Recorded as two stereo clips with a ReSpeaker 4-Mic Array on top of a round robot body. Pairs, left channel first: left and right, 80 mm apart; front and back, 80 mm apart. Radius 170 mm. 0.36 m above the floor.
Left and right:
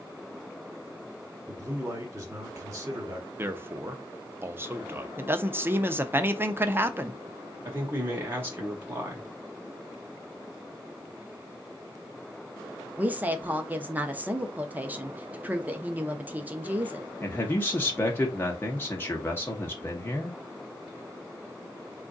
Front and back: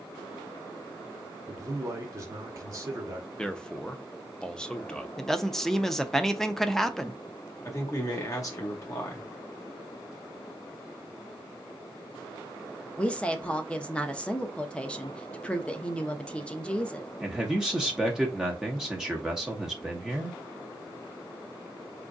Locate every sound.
1.5 s a man speaking: 140° right, 1.6 m
3.4 s a man speaking: 70° right, 0.9 m
5.2 s a man speaking: 80° right, 0.8 m
7.7 s a man speaking: 35° right, 1.6 m
13.0 s a woman speaking: 55° right, 1.0 m
17.2 s a man speaking: 105° left, 1.1 m